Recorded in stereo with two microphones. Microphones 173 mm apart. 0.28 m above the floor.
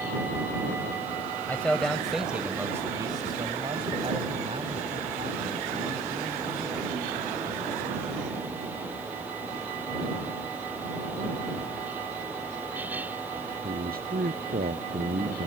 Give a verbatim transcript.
I fell down fainting amongst the beasts when the monster out of the Who's free crafting?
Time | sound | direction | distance
1.5 | a man speaking | 10° left (ahead or behind) | ?
13.6 | a man speaking | 65° right (ahead or behind) | ?